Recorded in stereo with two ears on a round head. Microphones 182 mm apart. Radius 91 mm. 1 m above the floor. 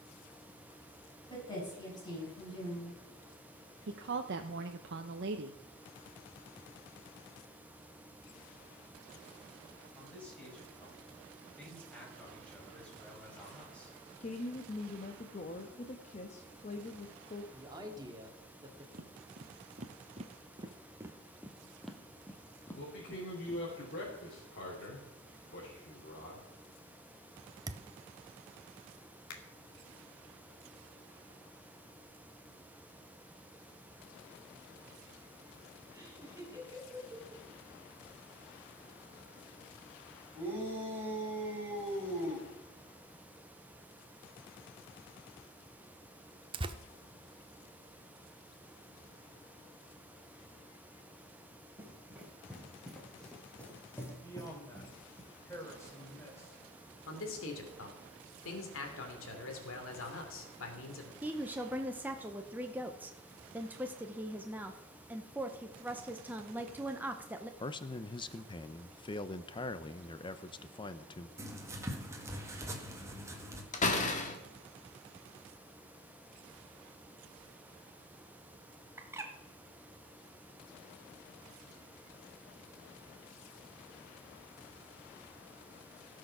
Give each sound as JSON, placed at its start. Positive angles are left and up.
{"t": 1.3, "sound": "a woman speaking", "side_deg": 20, "distance_m": 6.0}
{"t": 3.9, "sound": "a woman speaking", "side_deg": -55, "distance_m": 0.7}
{"t": 9.9, "sound": "a man speaking", "side_deg": 5, "distance_m": 5.5}
{"t": 14.2, "sound": "a woman speaking", "side_deg": 35, "distance_m": 1.0}
{"t": 17.5, "sound": "a man speaking", "side_deg": -20, "distance_m": 1.9}
{"t": 18.9, "sound": "footsteps", "side_deg": -45, "distance_m": 1.4}
{"t": 22.8, "sound": "a man speaking", "side_deg": 50, "distance_m": 3.5}
{"t": 27.7, "sound": "a thud", "side_deg": -15, "distance_m": 0.5}
{"t": 29.3, "sound": "a finger snap", "side_deg": 80, "distance_m": 2.0}
{"t": 35.9, "sound": "laughter", "side_deg": -15, "distance_m": 9.0}
{"t": 40.4, "sound": "a shout", "side_deg": -10, "distance_m": 7.0}
{"t": 46.5, "sound": "tearing paper", "side_deg": -25, "distance_m": 0.7}
{"t": 51.8, "sound": "running footsteps", "side_deg": -10, "distance_m": 3.5}
{"t": 54.2, "sound": "a man speaking", "side_deg": 15, "distance_m": 4.0}
{"t": 57.1, "sound": "a man speaking", "side_deg": 70, "distance_m": 2.5}
{"t": 61.2, "sound": "a woman speaking", "side_deg": -10, "distance_m": 0.8}
{"t": 67.6, "sound": "a man speaking", "side_deg": 25, "distance_m": 0.7}
{"t": 71.4, "sound": "writing", "side_deg": -15, "distance_m": 1.7}
{"t": 73.7, "sound": "a door slam", "side_deg": 35, "distance_m": 1.8}
{"t": 79.0, "sound": "a bird", "side_deg": -15, "distance_m": 1.3}